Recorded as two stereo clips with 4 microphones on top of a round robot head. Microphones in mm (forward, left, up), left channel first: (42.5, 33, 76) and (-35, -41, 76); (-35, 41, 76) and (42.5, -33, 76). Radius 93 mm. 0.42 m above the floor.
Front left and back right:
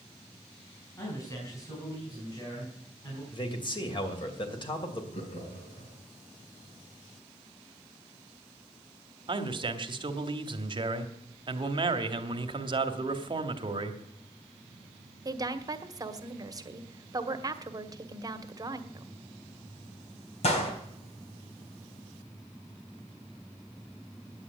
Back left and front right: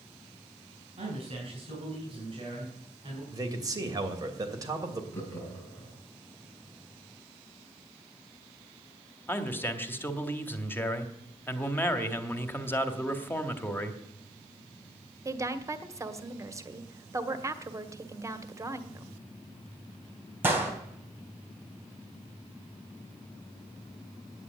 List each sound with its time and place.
1.0 s a man speaking: 15° right, 4.5 m; by 3.2 s straight ahead, 5 m
3.3 s a man speaking: 10° left, 2.5 m
5.1 s laughter: 65° left, 4.5 m
9.3 s a man speaking: 160° right, 1.6 m
15.2 s a woman speaking: 95° right, 1.3 m
20.4 s a gunshot: 25° left, 3 m